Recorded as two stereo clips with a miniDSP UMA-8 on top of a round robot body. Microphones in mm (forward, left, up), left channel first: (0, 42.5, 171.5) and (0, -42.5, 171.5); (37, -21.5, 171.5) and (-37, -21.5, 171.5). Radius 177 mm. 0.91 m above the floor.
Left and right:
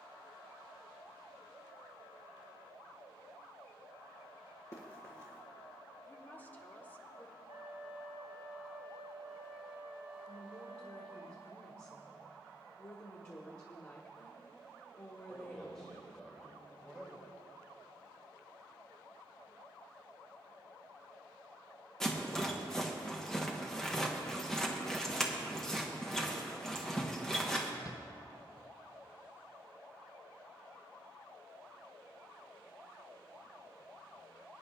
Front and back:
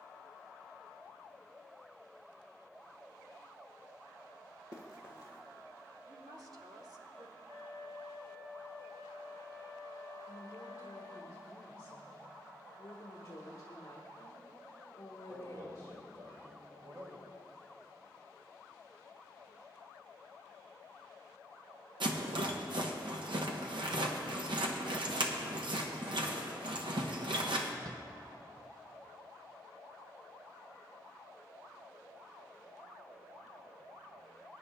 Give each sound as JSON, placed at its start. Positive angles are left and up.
{"t": 4.7, "sound": "running footsteps", "azimuth_deg": 140, "distance_m": 1.8}
{"t": 6.0, "sound": "a woman speaking", "azimuth_deg": 155, "distance_m": 1.3}
{"t": 7.5, "sound": "a flute", "azimuth_deg": 130, "distance_m": 5.0}
{"t": 10.3, "sound": "a woman speaking", "azimuth_deg": 35, "distance_m": 1.4}
{"t": 15.3, "sound": "a man speaking", "azimuth_deg": 175, "distance_m": 2.5}
{"t": 22.0, "sound": "a rattle", "azimuth_deg": 175, "distance_m": 0.9}
{"t": 27.9, "sound": "a shout", "azimuth_deg": 140, "distance_m": 0.5}